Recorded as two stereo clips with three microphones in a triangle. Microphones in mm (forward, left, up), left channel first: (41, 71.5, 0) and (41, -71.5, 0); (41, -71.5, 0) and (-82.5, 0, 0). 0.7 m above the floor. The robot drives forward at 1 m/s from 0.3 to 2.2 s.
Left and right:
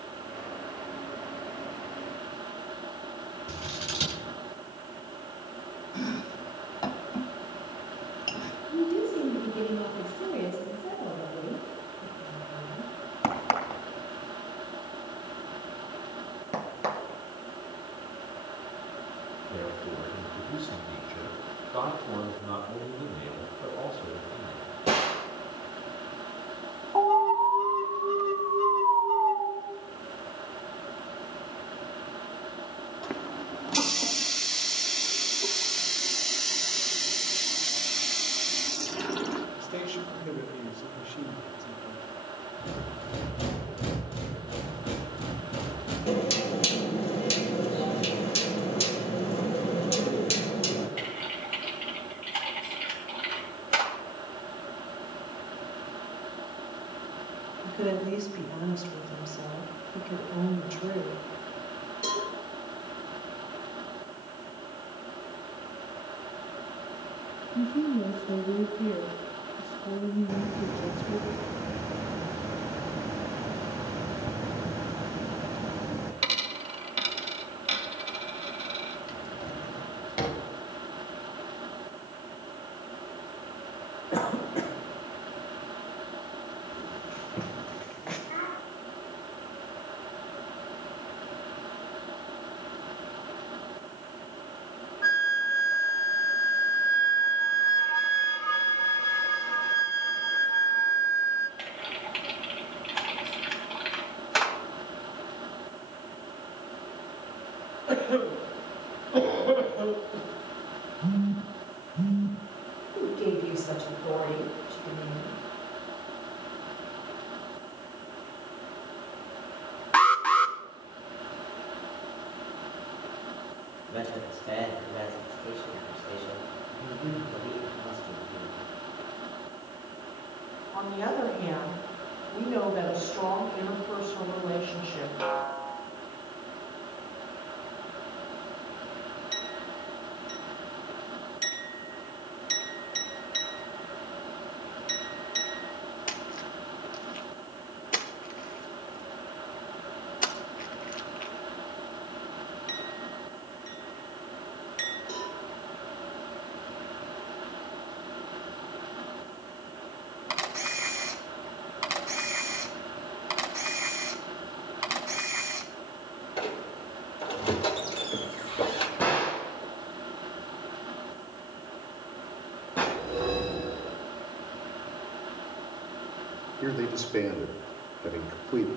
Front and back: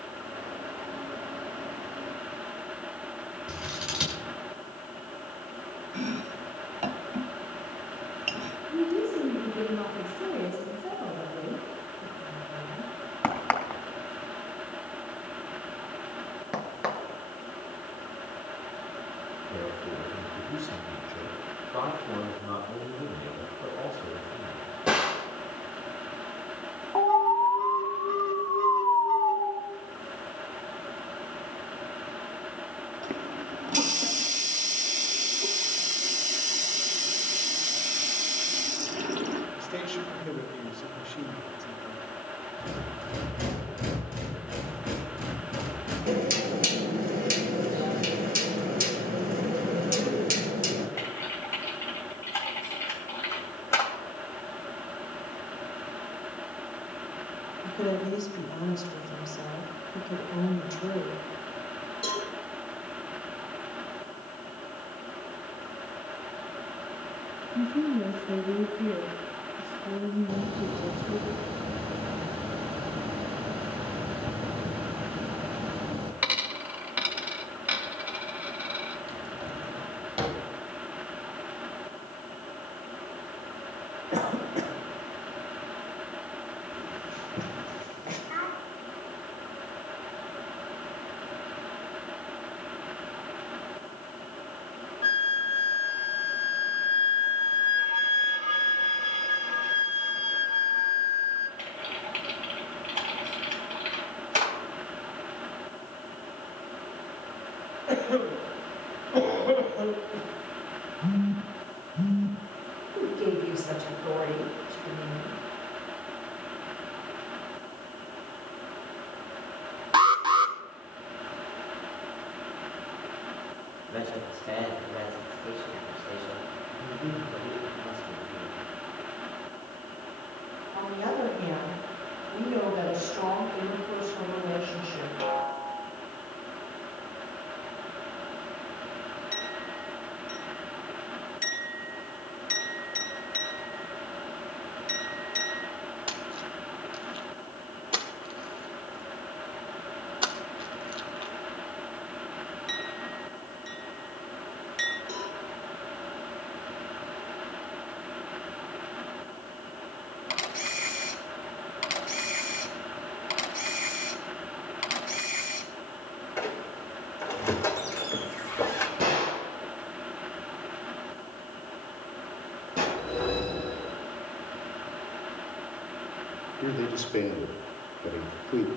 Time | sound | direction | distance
3.5 | scissors | 125° right | 6 m
5.9 | chopping | 140° left | 0.8 m
8.7 | a woman speaking | 80° left | 4 m
13.2 | a crack | 50° left | 2.5 m
16.5 | a crack | 125° right | 3 m
19.5 | a man speaking | 145° right | 8 m
24.9 | a gunshot | 130° right | 3 m
26.9 | an alarm | 85° right | 2.5 m
33.0 | a running tap | 175° left | 0.8 m
39.6 | a man speaking | 115° right | 2.5 m
42.6 | a rattle | 140° left | 9 m
46.1 | knocking | 135° left | 1.7 m
51.0 | typing on a keyboard | 100° right | 3 m
57.6 | a woman speaking | 90° right | 3.5 m
62.0 | a cowbell | 75° right | 5.5 m
67.5 | a woman speaking | 85° left | 1.4 m
70.3 | a hiss | 160° right | 2.0 m
76.2 | a dropped coin | 130° right | 1.2 m
79.1 | a drawer | 100° left | 1.7 m
84.1 | a cough | 130° left | 1.2 m
86.7 | footsteps | 155° left | 3 m
88.3 | a child speaking | 120° left | 4 m
95.0 | a flute | 155° left | 1.1 m
101.6 | typing on a keyboard | straight behind | 2.5 m
107.9 | a cough | 140° right | 7 m
111.0 | a phone buzzing | 130° right | 8.5 m
113.0 | a woman speaking | 130° left | 7.5 m
119.9 | an alarm | 160° left | 0.9 m
123.9 | a man speaking | 130° right | 5 m
130.7 | a woman speaking | 170° left | 9 m
135.2 | a snare drum | 170° right | 1.6 m
139.3 | a clink | 45° right | 5.5 m
146.1 | a splash | 100° left | 1.0 m
152.7 | a clink | 120° right | 1.9 m
155.1 | a cowbell | 120° left | 8.5 m
160.3 | a camera shutter | 20° right | 1.5 m
166.4 | a squeak | 40° left | 2 m
169.0 | a gunshot | 170° left | 5 m
172.9 | a whoosh | 115° right | 8 m
176.6 | a man speaking | 25° right | 2 m